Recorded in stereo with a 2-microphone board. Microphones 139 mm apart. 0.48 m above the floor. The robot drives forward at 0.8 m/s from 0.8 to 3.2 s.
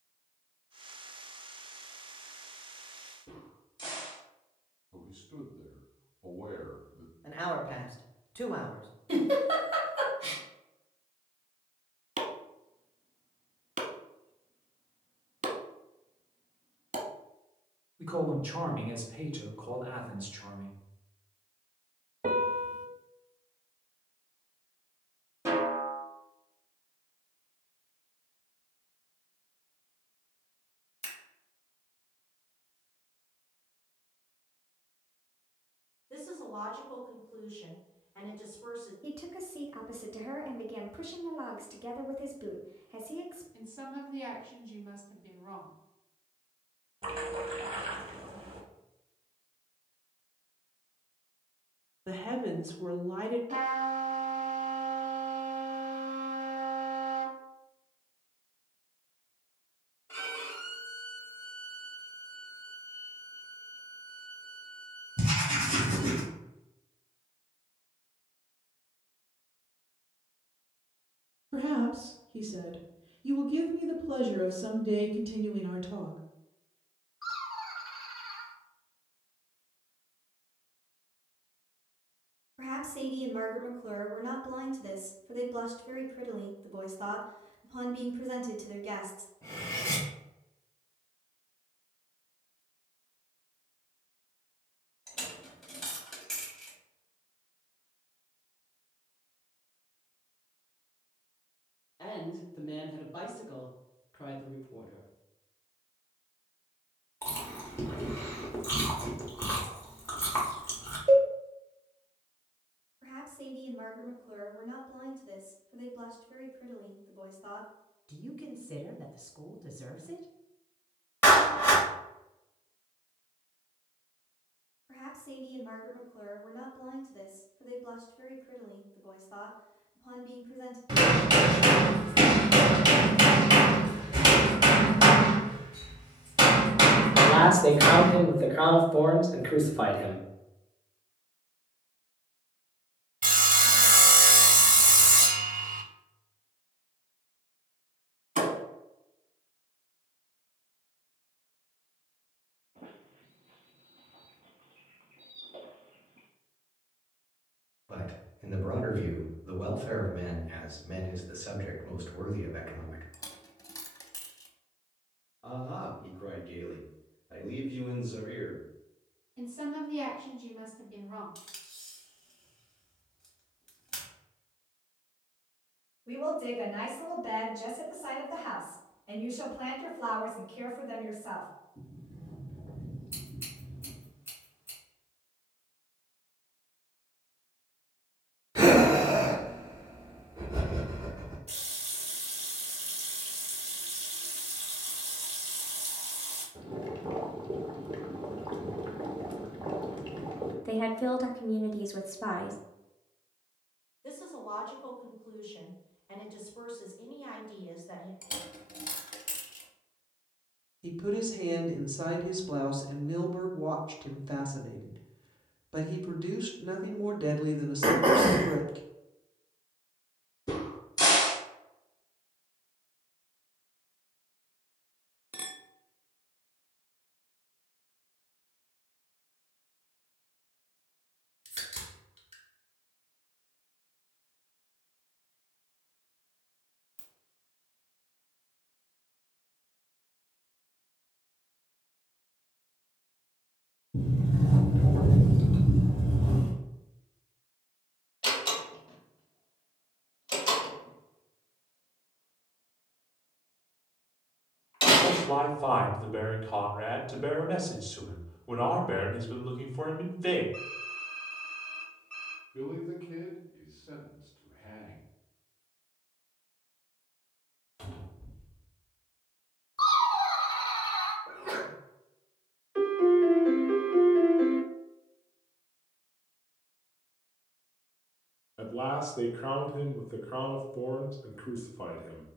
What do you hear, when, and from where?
3.3 s a crack: 35° left (ahead or behind), 1.5 m
4.9 s a man speaking: 40° right (ahead or behind), 1.7 m
7.2 s a man speaking: 15° left (ahead or behind), 1.1 m
9.1 s a giggle: 45° right (ahead or behind), 1.2 m
12.2 s chopping: 65° right (ahead or behind), 0.9 m
18.0 s a man speaking: 15° right (ahead or behind), 1.3 m
22.2 s a piano: 65° right (ahead or behind), 0.5 m
25.4 s a snare drum: 20° right (ahead or behind), 1.2 m
31.0 s scissors: 50° left (ahead or behind), 1.0 m
36.1 s a woman speaking: 15° left (ahead or behind), 1.8 m
39.0 s a woman speaking: 20° right (ahead or behind), 0.7 m
43.5 s a woman speaking: 20° right (ahead or behind), 0.9 m
47.0 s a splash: 40° right (ahead or behind), 0.9 m
52.1 s a woman speaking: 20° right (ahead or behind), 0.9 m
53.5 s a trumpet: 60° right (ahead or behind), 0.7 m
60.1 s a violin: 20° left (ahead or behind), 1.0 m
65.2 s writing: 40° right (ahead or behind), 1.8 m
71.5 s a woman speaking: 40° right (ahead or behind), 1.1 m
77.2 s laughter: 5° right (ahead or behind), 1.1 m
82.6 s a woman speaking: 50° right (ahead or behind), 1.2 m
89.4 s cutlery clinking: 20° left (ahead or behind), 1.3 m
95.1 s a dropped coin: centre (ahead or behind), 1.3 m
102.0 s a woman speaking: 30° left (ahead or behind), 1.1 m
107.2 s chewing: 20° left (ahead or behind), 1.2 m
111.1 s a cowbell: 30° right (ahead or behind), 1.4 m
113.0 s a woman speaking: 35° right (ahead or behind), 1.9 m
118.1 s a woman speaking: 10° right (ahead or behind), 0.8 m
121.2 s a clap: 15° left (ahead or behind), 1.7 m
124.9 s a woman speaking: 25° left (ahead or behind), 1.0 m
130.9 s hammering: 30° right (ahead or behind), 1.0 m
137.2 s a man speaking: 5° left (ahead or behind), 1.3 m
143.2 s sawing: 75° right (ahead or behind), 0.5 m
148.3 s a thud: 65° right (ahead or behind), 1.0 m
152.8 s a squeak: 60° right (ahead or behind), 1.0 m
157.9 s a man speaking: 15° right (ahead or behind), 1.7 m
163.1 s a dropped coin: 25° left (ahead or behind), 0.6 m
165.4 s a man speaking: 15° left (ahead or behind), 1.4 m
169.4 s a woman speaking: 40° right (ahead or behind), 1.8 m
171.3 s tape being pulled: 5° left (ahead or behind), 1.4 m
176.1 s a woman speaking: 25° right (ahead or behind), 1.8 m
181.8 s a sliding door: 45° left (ahead or behind), 1.8 m
183.1 s scissors: 20° right (ahead or behind), 2 m
188.6 s breathing: 25° right (ahead or behind), 1.1 m
191.5 s a running tap: 50° right (ahead or behind), 1.0 m
196.6 s boiling: 35° right (ahead or behind), 0.7 m
200.7 s a woman speaking: 20° left (ahead or behind), 0.7 m
204.0 s a woman speaking: 35° left (ahead or behind), 1.4 m
208.2 s a dropped coin: 75° left (ahead or behind), 0.7 m
210.8 s a woman speaking: 35° right (ahead or behind), 0.8 m
217.8 s throat clearing: 40° right (ahead or behind), 0.8 m
220.5 s a crack: 30° left (ahead or behind), 0.9 m
225.3 s a clink: 15° right (ahead or behind), 0.6 m
231.4 s a crack: 50° right (ahead or behind), 1.2 m
237.0 s a ringtone: 55° left (ahead or behind), 1.9 m
243.9 s a sliding door: 50° left (ahead or behind), 1.9 m
248.2 s a door slam: 35° left (ahead or behind), 1.5 m
255.0 s a man speaking: centre (ahead or behind), 1.6 m
260.5 s typing on a keyboard: 5° left (ahead or behind), 1.6 m
262.5 s a man speaking: 20° left (ahead or behind), 1.4 m
267.8 s a cupboard door: 5° right (ahead or behind), 1.7 m
269.8 s laughter: 30° left (ahead or behind), 0.8 m
271.3 s a sneeze: 15° right (ahead or behind), 1.5 m
272.8 s a piano: 5° right (ahead or behind), 0.5 m
278.6 s a man speaking: 20° left (ahead or behind), 0.7 m